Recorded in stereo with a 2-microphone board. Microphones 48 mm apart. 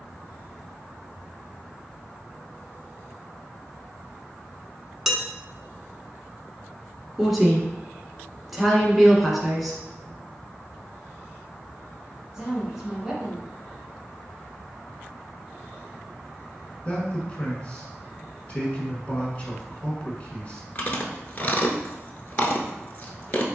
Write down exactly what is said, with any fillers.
Forty. Italian veal patties. Damn, it's my weapon. That the prince, taking a bunch of copper keys,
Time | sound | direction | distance
5.1 | dishes clattering | 5° right (ahead or behind) | 0.8 m
7.2 | a woman speaking | centre (ahead or behind) | 1.4 m
12.3 | a woman speaking | 5° right (ahead or behind) | 1.8 m
16.9 | a man speaking | 25° left (ahead or behind) | 1.2 m
20.8 | chewing | 40° left (ahead or behind) | 0.7 m